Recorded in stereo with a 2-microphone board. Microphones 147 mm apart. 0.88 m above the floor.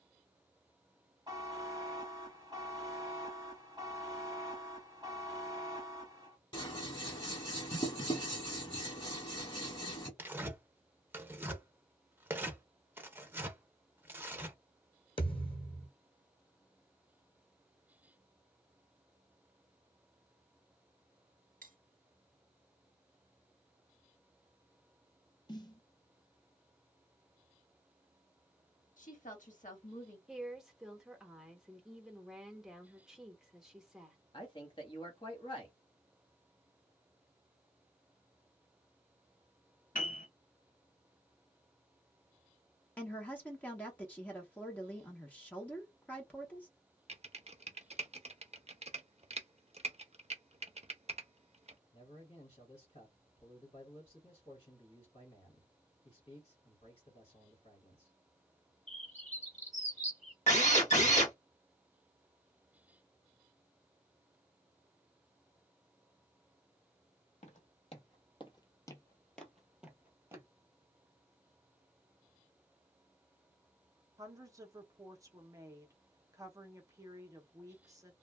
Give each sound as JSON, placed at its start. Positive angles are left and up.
{"t": 1.3, "sound": "a buzzer", "side_deg": -25, "distance_m": 1.2}
{"t": 6.5, "sound": "scissors", "side_deg": 35, "distance_m": 1.1}
{"t": 10.2, "sound": "tearing paper", "side_deg": -15, "distance_m": 0.6}
{"t": 15.2, "sound": "a thud", "side_deg": 40, "distance_m": 1.4}
{"t": 21.6, "sound": "cutlery clinking", "side_deg": -70, "distance_m": 0.6}
{"t": 25.5, "sound": "a snare drum", "side_deg": 30, "distance_m": 0.6}
{"t": 29.0, "sound": "a woman speaking", "side_deg": 60, "distance_m": 1.3}
{"t": 30.3, "sound": "a woman speaking", "side_deg": -5, "distance_m": 1.0}
{"t": 34.3, "sound": "a woman speaking", "side_deg": 35, "distance_m": 1.3}
{"t": 40.0, "sound": "a piano", "side_deg": 70, "distance_m": 1.2}
{"t": 43.0, "sound": "a woman speaking", "side_deg": 10, "distance_m": 0.8}
{"t": 47.1, "sound": "typing on a keyboard", "side_deg": -45, "distance_m": 0.5}
{"t": 51.9, "sound": "a man speaking", "side_deg": 50, "distance_m": 1.6}
{"t": 58.9, "sound": "a bird", "side_deg": 50, "distance_m": 1.6}
{"t": 60.5, "sound": "a drill", "side_deg": 50, "distance_m": 1.1}
{"t": 67.4, "sound": "footsteps", "side_deg": 55, "distance_m": 1.4}
{"t": 74.2, "sound": "a woman speaking", "side_deg": -20, "distance_m": 0.7}